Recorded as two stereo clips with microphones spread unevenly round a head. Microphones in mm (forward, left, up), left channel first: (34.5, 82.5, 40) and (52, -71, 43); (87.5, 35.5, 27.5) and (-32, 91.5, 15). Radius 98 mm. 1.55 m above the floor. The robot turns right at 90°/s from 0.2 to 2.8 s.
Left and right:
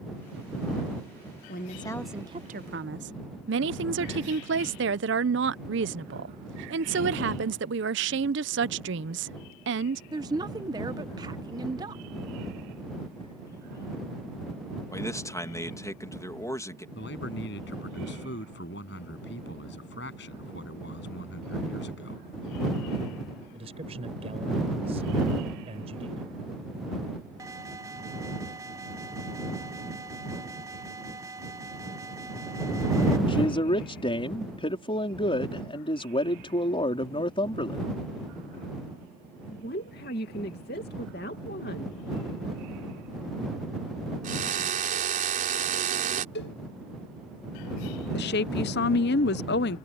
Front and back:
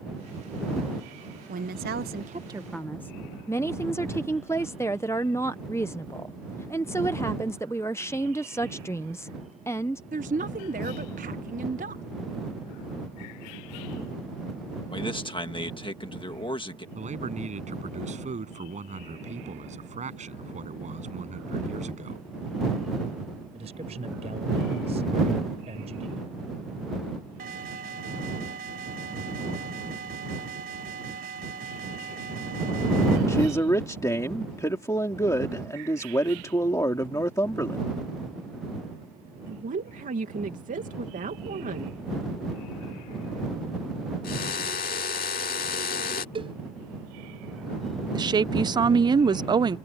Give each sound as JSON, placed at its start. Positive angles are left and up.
{"t": 1.5, "sound": "a woman speaking", "azimuth_deg": 135}
{"t": 3.5, "sound": "a woman speaking", "azimuth_deg": -100}
{"t": 10.1, "sound": "a woman speaking", "azimuth_deg": -155}
{"t": 14.9, "sound": "a man speaking", "azimuth_deg": 25}
{"t": 16.9, "sound": "a man speaking", "azimuth_deg": 125}
{"t": 23.5, "sound": "a man speaking", "azimuth_deg": -145}
{"t": 27.4, "sound": "an alarm", "azimuth_deg": -155}
{"t": 33.3, "sound": "a man speaking", "azimuth_deg": 40}
{"t": 39.5, "sound": "a woman speaking", "azimuth_deg": 135}
{"t": 44.2, "sound": "a drill", "azimuth_deg": -50}
{"t": 46.4, "sound": "a cowbell", "azimuth_deg": 105}
{"t": 48.1, "sound": "a woman speaking", "azimuth_deg": 95}